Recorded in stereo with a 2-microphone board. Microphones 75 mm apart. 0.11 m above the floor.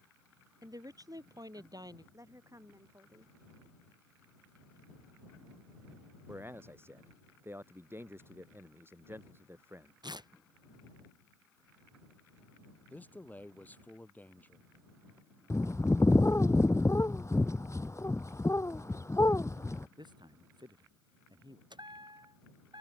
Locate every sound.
0.6 s a woman speaking: 55° right (ahead or behind)
2.1 s a woman speaking: 45° right (ahead or behind)
6.3 s a man speaking: 35° right (ahead or behind)
10.0 s tearing paper: 70° right (ahead or behind)
12.9 s a man speaking: 25° left (ahead or behind)
15.5 s a bird: 40° left (ahead or behind)
20.0 s a man speaking: 80° right
21.7 s a chime: 85° right